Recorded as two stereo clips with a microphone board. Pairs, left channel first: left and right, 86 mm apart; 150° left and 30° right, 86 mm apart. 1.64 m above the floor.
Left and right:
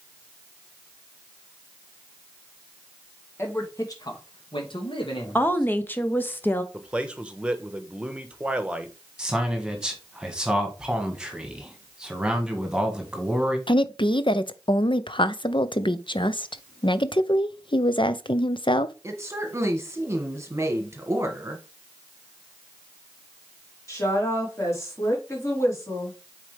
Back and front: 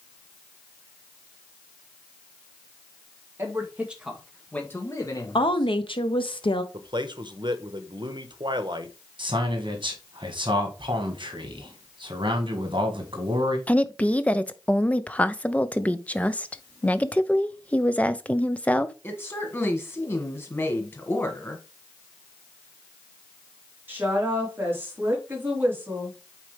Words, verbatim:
Edward Hitchcock went to live in animals. All nature was still. The place was lit with a gloomy twilight. Sign of it, I saw a palm tree, surrounded with all the glory. Can it be that it's only possible to be just negatively? He was asking himself. It certainly seems made to order. Shut off as slick as a whistle.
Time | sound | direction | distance
3.4 | a man speaking | 30° left | 2 m
5.3 | a woman speaking | 155° left | 0.8 m
6.7 | a man speaking | 15° right | 1.0 m
9.2 | a man speaking | 10° right | 1.7 m
13.7 | a woman speaking | 75° left | 0.6 m
19.0 | a woman speaking | 150° right | 1.8 m
23.9 | a woman speaking | 35° left | 3.5 m